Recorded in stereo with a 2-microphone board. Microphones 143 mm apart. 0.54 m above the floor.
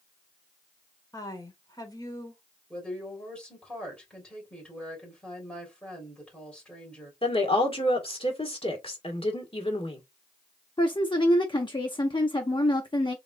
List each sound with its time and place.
1.1 s a woman speaking: 25° left (ahead or behind), 1.6 m
2.7 s a woman speaking: 5° left (ahead or behind), 2.5 m
7.2 s a woman speaking: 40° left (ahead or behind), 1.6 m
10.8 s a woman speaking: 35° left (ahead or behind), 0.7 m